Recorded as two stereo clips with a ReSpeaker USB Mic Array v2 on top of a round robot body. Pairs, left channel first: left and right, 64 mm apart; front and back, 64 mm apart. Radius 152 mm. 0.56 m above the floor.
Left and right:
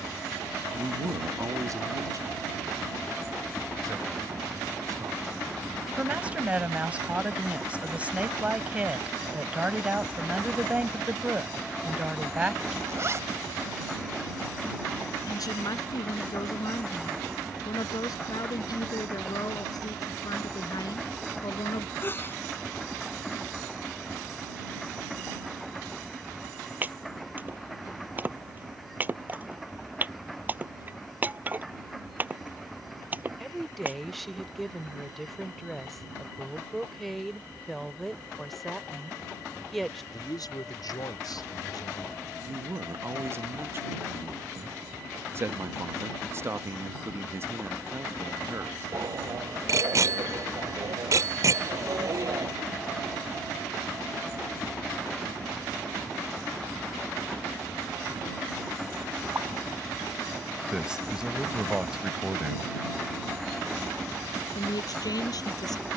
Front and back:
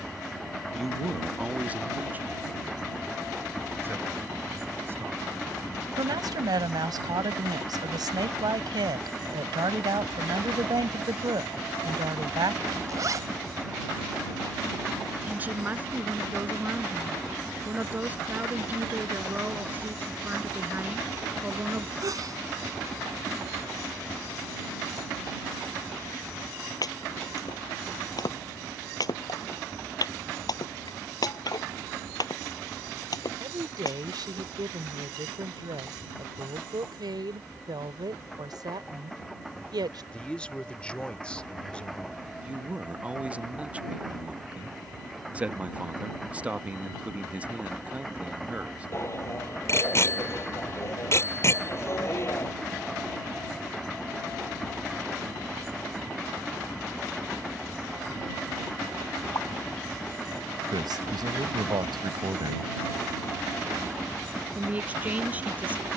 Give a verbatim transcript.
You were always in nature. Except stop. The master meadow mouse caught a glimpse of a snake-like head that darted out from under the bank of the brook and darted backwards. And she must be one of those around him, one of those crowding either the row of seats in front or behind, or one of... Every day she had given her a different dress of gold brocade, velvet, or satin, yet... These were the joints in her body. You were always in nature, Veronica, said my father, stopping and putting his hand kindly on hers. This is a LibriVox recording. In the exchange, he just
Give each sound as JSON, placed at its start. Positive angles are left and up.
{"t": 0.7, "sound": "a man speaking", "azimuth_deg": -70}
{"t": 6.0, "sound": "a woman speaking", "azimuth_deg": -160}
{"t": 12.9, "sound": "a zipper", "azimuth_deg": -140}
{"t": 15.3, "sound": "a woman speaking", "azimuth_deg": 115}
{"t": 22.0, "sound": "a sneeze", "azimuth_deg": 145}
{"t": 26.8, "sound": "chopping", "azimuth_deg": -25}
{"t": 33.4, "sound": "a woman speaking", "azimuth_deg": 180}
{"t": 40.1, "sound": "a man speaking", "azimuth_deg": 75}
{"t": 42.4, "sound": "a man speaking", "azimuth_deg": -120}
{"t": 48.9, "sound": "a bicycle bell", "azimuth_deg": -50}
{"t": 59.4, "sound": "a pop", "azimuth_deg": -30}
{"t": 60.7, "sound": "a man speaking", "azimuth_deg": -170}
{"t": 64.5, "sound": "a woman speaking", "azimuth_deg": 115}